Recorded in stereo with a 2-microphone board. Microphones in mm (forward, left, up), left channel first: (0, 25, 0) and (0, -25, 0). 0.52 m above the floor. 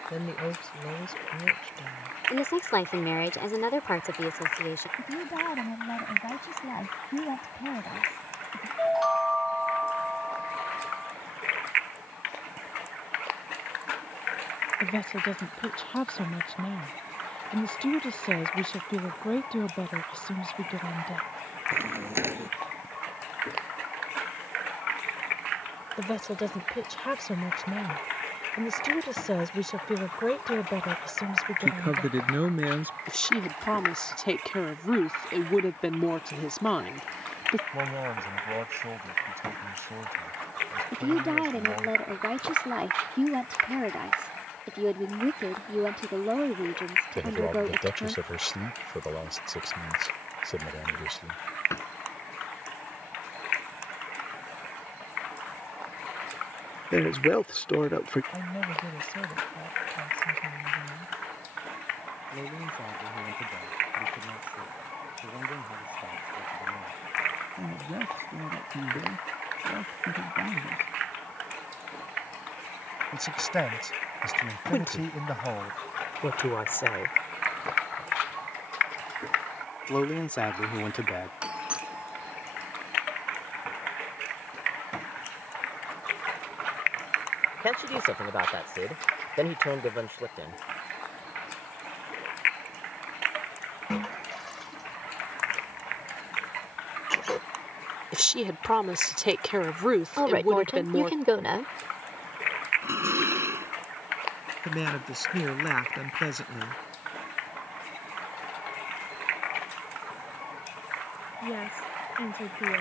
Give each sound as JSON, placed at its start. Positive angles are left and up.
{"t": 0.1, "sound": "a woman speaking", "side_deg": 20}
{"t": 2.3, "sound": "a woman speaking", "side_deg": 55}
{"t": 5.0, "sound": "a woman speaking", "side_deg": 65}
{"t": 8.8, "sound": "a chime", "side_deg": -5}
{"t": 14.8, "sound": "a woman speaking", "side_deg": 20}
{"t": 21.7, "sound": "a crack", "side_deg": -50}
{"t": 26.0, "sound": "a woman speaking", "side_deg": 5}
{"t": 31.6, "sound": "a man speaking", "side_deg": -35}
{"t": 33.1, "sound": "a woman speaking", "side_deg": 15}
{"t": 37.7, "sound": "a man speaking", "side_deg": -65}
{"t": 40.9, "sound": "a woman speaking", "side_deg": -25}
{"t": 47.1, "sound": "a man speaking", "side_deg": -5}
{"t": 51.7, "sound": "a cupboard door", "side_deg": 70}
{"t": 56.9, "sound": "a man speaking", "side_deg": 25}
{"t": 58.3, "sound": "a woman speaking", "side_deg": 25}
{"t": 62.3, "sound": "a man speaking", "side_deg": -30}
{"t": 67.6, "sound": "a man speaking", "side_deg": -50}
{"t": 73.1, "sound": "a man speaking", "side_deg": 5}
{"t": 74.7, "sound": "a woman speaking", "side_deg": 45}
{"t": 79.9, "sound": "a man speaking", "side_deg": 25}
{"t": 81.4, "sound": "a doorbell", "side_deg": -20}
{"t": 87.6, "sound": "a man speaking", "side_deg": -50}
{"t": 93.9, "sound": "a toilet flushing", "side_deg": 0}
{"t": 98.1, "sound": "a woman speaking", "side_deg": -15}
{"t": 100.2, "sound": "a woman speaking", "side_deg": -30}
{"t": 102.8, "sound": "dishes clattering", "side_deg": -55}
{"t": 104.7, "sound": "a man speaking", "side_deg": 0}
{"t": 111.4, "sound": "a woman speaking", "side_deg": 40}